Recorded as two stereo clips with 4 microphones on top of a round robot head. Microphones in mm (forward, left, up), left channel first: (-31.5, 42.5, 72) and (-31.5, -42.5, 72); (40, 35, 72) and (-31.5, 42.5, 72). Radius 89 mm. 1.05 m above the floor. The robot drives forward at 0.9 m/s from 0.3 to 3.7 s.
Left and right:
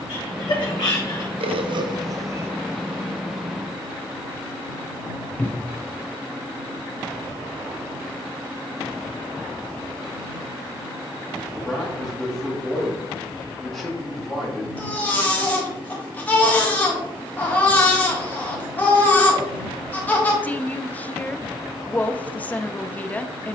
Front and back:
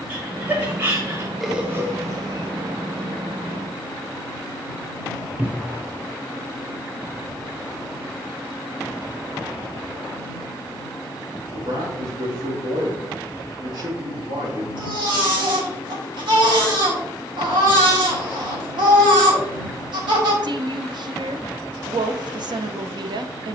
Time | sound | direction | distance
0.1 | laughter | 115° left | 1.6 m
1.4 | a bird | 95° right | 0.6 m
5.4 | a cupboard door | 130° left | 0.8 m
11.5 | a man speaking | straight behind | 3.5 m
14.8 | a baby crying | 160° left | 2 m
20.4 | a woman speaking | 165° left | 0.7 m